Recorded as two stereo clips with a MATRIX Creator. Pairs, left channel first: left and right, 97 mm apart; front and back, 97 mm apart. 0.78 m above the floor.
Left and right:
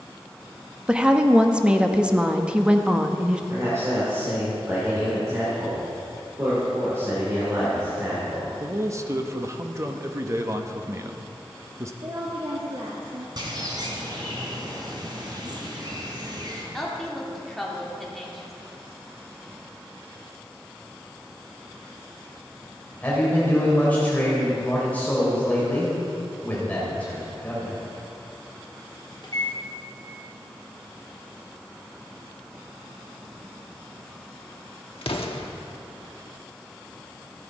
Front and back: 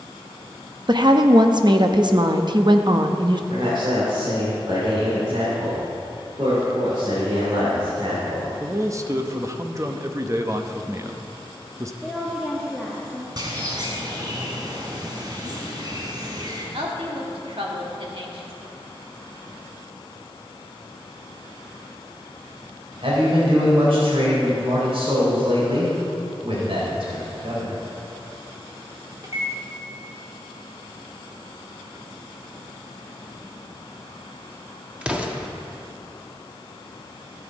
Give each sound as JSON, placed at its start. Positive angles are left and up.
{"t": 0.9, "sound": "a woman speaking", "azimuth_deg": -170, "distance_m": 0.7}
{"t": 3.5, "sound": "a man speaking", "azimuth_deg": -150, "distance_m": 3.0}
{"t": 8.6, "sound": "a man speaking", "azimuth_deg": -135, "distance_m": 0.8}
{"t": 12.0, "sound": "a woman speaking", "azimuth_deg": -100, "distance_m": 1.5}
{"t": 13.4, "sound": "a bird", "azimuth_deg": -135, "distance_m": 2.5}
{"t": 16.7, "sound": "a woman speaking", "azimuth_deg": 175, "distance_m": 2.0}
{"t": 23.0, "sound": "a man speaking", "azimuth_deg": 165, "distance_m": 3.5}
{"t": 29.2, "sound": "a microwave", "azimuth_deg": 135, "distance_m": 2.5}
{"t": 35.0, "sound": "an explosion", "azimuth_deg": 100, "distance_m": 1.0}